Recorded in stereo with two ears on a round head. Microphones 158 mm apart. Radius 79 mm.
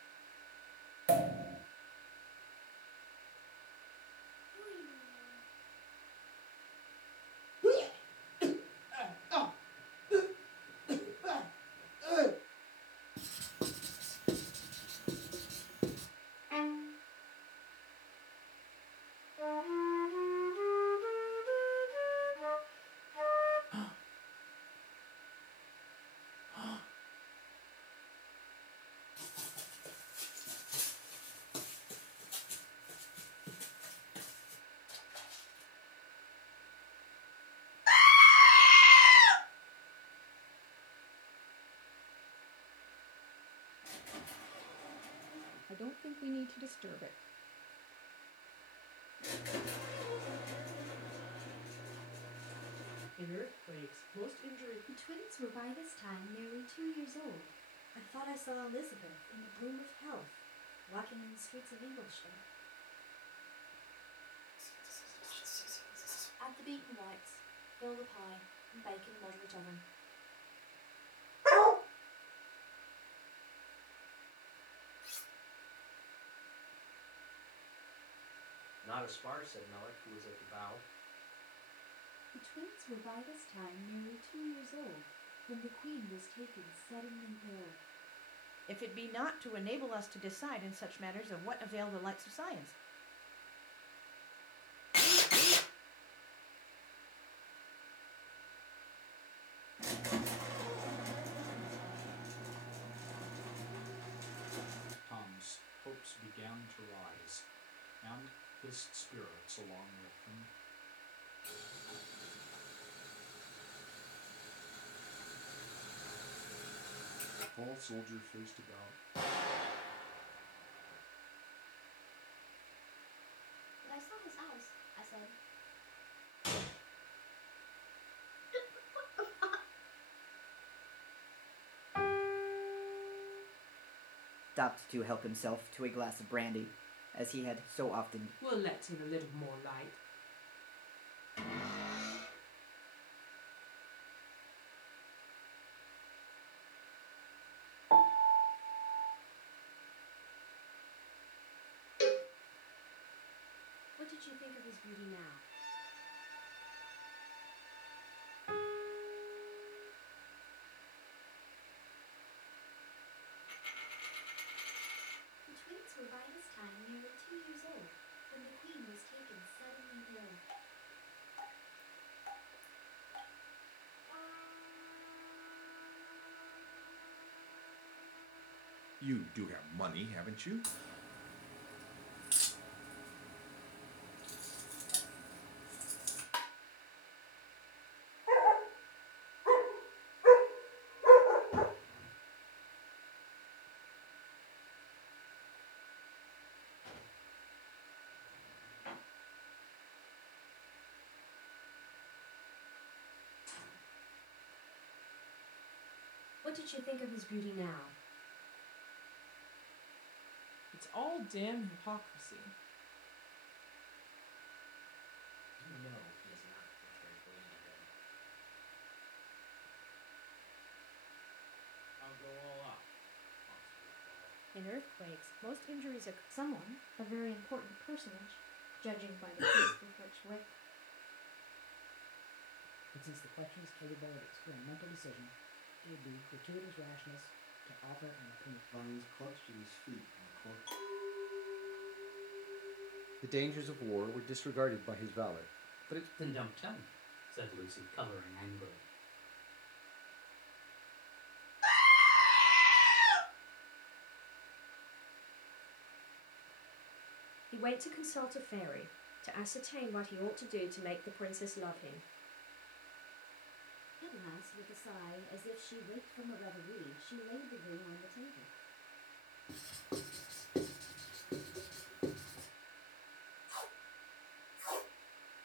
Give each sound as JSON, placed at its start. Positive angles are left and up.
{"t": 1.1, "sound": "a pop", "side_deg": -50, "distance_m": 0.9}
{"t": 4.5, "sound": "a child speaking", "side_deg": 65, "distance_m": 2.5}
{"t": 7.6, "sound": "a shout", "side_deg": -10, "distance_m": 1.8}
{"t": 13.2, "sound": "writing", "side_deg": -40, "distance_m": 0.7}
{"t": 16.5, "sound": "a violin", "side_deg": -10, "distance_m": 1.3}
{"t": 19.4, "sound": "a flute", "side_deg": -5, "distance_m": 0.7}
{"t": 23.7, "sound": "a gasp", "side_deg": 5, "distance_m": 1.3}
{"t": 29.2, "sound": "running footsteps", "side_deg": 10, "distance_m": 2.0}
{"t": 34.9, "sound": "a splash", "side_deg": 65, "distance_m": 3.0}
{"t": 37.9, "sound": "a scream", "side_deg": 50, "distance_m": 0.9}
{"t": 43.8, "sound": "a squeak", "side_deg": 15, "distance_m": 2.0}
{"t": 45.7, "sound": "a woman speaking", "side_deg": -30, "distance_m": 0.5}
{"t": 49.2, "sound": "a squeak", "side_deg": 65, "distance_m": 2.0}
{"t": 53.2, "sound": "a woman speaking", "side_deg": -10, "distance_m": 1.8}
{"t": 54.9, "sound": "a woman speaking", "side_deg": 5, "distance_m": 1.7}
{"t": 57.9, "sound": "a woman speaking", "side_deg": 60, "distance_m": 2.5}
{"t": 64.6, "sound": "whispering", "side_deg": 45, "distance_m": 1.9}
{"t": 66.4, "sound": "a woman speaking", "side_deg": 0, "distance_m": 2.5}
{"t": 71.5, "sound": "a dog barking", "side_deg": -15, "distance_m": 1.4}
{"t": 75.0, "sound": "cutlery clinking", "side_deg": 35, "distance_m": 1.1}
{"t": 78.8, "sound": "a man speaking", "side_deg": 0, "distance_m": 2.0}
{"t": 82.3, "sound": "a woman speaking", "side_deg": 30, "distance_m": 1.9}
{"t": 88.7, "sound": "a woman speaking", "side_deg": -5, "distance_m": 0.8}
{"t": 94.9, "sound": "a drill", "side_deg": 35, "distance_m": 0.8}
{"t": 99.8, "sound": "a squeak", "side_deg": -15, "distance_m": 0.7}
{"t": 105.1, "sound": "a man speaking", "side_deg": 5, "distance_m": 1.6}
{"t": 111.4, "sound": "boiling", "side_deg": 60, "distance_m": 3.0}
{"t": 117.5, "sound": "a man speaking", "side_deg": -35, "distance_m": 0.8}
{"t": 119.2, "sound": "an explosion", "side_deg": 25, "distance_m": 2.0}
{"t": 123.8, "sound": "a woman speaking", "side_deg": 75, "distance_m": 1.5}
{"t": 126.4, "sound": "a gunshot", "side_deg": 30, "distance_m": 1.5}
{"t": 128.5, "sound": "laughter", "side_deg": 65, "distance_m": 1.0}
{"t": 131.9, "sound": "a piano", "side_deg": 5, "distance_m": 2.5}
{"t": 134.6, "sound": "a man speaking", "side_deg": -10, "distance_m": 0.6}
{"t": 138.4, "sound": "a woman speaking", "side_deg": 60, "distance_m": 1.1}
{"t": 141.4, "sound": "a cupboard door", "side_deg": 35, "distance_m": 2.5}
{"t": 147.9, "sound": "a piano", "side_deg": -40, "distance_m": 0.7}
{"t": 152.0, "sound": "a cowbell", "side_deg": 70, "distance_m": 1.1}
{"t": 154.0, "sound": "a woman speaking", "side_deg": 65, "distance_m": 1.4}
{"t": 155.5, "sound": "a violin", "side_deg": 45, "distance_m": 2.5}
{"t": 158.5, "sound": "a piano", "side_deg": -60, "distance_m": 0.6}
{"t": 163.3, "sound": "a dropped coin", "side_deg": 30, "distance_m": 1.0}
{"t": 165.5, "sound": "a woman speaking", "side_deg": 65, "distance_m": 3.0}
{"t": 170.5, "sound": "dripping", "side_deg": 70, "distance_m": 0.9}
{"t": 174.1, "sound": "a trumpet", "side_deg": 60, "distance_m": 3.0}
{"t": 179.0, "sound": "a man speaking", "side_deg": -60, "distance_m": 0.6}
{"t": 180.6, "sound": "a crack", "side_deg": -5, "distance_m": 2.5}
{"t": 186.3, "sound": "tapping", "side_deg": 10, "distance_m": 0.8}
{"t": 188.3, "sound": "a dog barking", "side_deg": 60, "distance_m": 3.0}
{"t": 191.5, "sound": "an explosion", "side_deg": 5, "distance_m": 2.5}
{"t": 196.8, "sound": "a drawer", "side_deg": 50, "distance_m": 2.0}
{"t": 203.5, "sound": "a gunshot", "side_deg": 50, "distance_m": 2.0}
{"t": 206.4, "sound": "a woman speaking", "side_deg": 20, "distance_m": 1.6}
{"t": 210.7, "sound": "a woman speaking", "side_deg": 25, "distance_m": 0.7}
{"t": 215.6, "sound": "a man speaking", "side_deg": 70, "distance_m": 2.0}
{"t": 222.0, "sound": "a man speaking", "side_deg": 35, "distance_m": 2.0}
{"t": 224.5, "sound": "a woman speaking", "side_deg": -15, "distance_m": 0.6}
{"t": 226.3, "sound": "a woman speaking", "side_deg": 5, "distance_m": 0.9}
{"t": 229.4, "sound": "breathing", "side_deg": 50, "distance_m": 0.6}
{"t": 232.9, "sound": "a man speaking", "side_deg": 80, "distance_m": 0.6}
{"t": 238.7, "sound": "a man speaking", "side_deg": 40, "distance_m": 1.6}
{"t": 240.7, "sound": "a clink", "side_deg": 25, "distance_m": 1.3}
{"t": 243.2, "sound": "a man speaking", "side_deg": -15, "distance_m": 0.6}
{"t": 246.2, "sound": "a man speaking", "side_deg": 30, "distance_m": 2.5}
{"t": 251.6, "sound": "a scream", "side_deg": 50, "distance_m": 1.6}
{"t": 257.5, "sound": "a man speaking", "side_deg": 45, "distance_m": 0.8}
{"t": 264.0, "sound": "a woman speaking", "side_deg": 80, "distance_m": 0.8}
{"t": 269.5, "sound": "writing", "side_deg": 5, "distance_m": 1.4}
{"t": 273.5, "sound": "tape being pulled", "side_deg": 25, "distance_m": 1.8}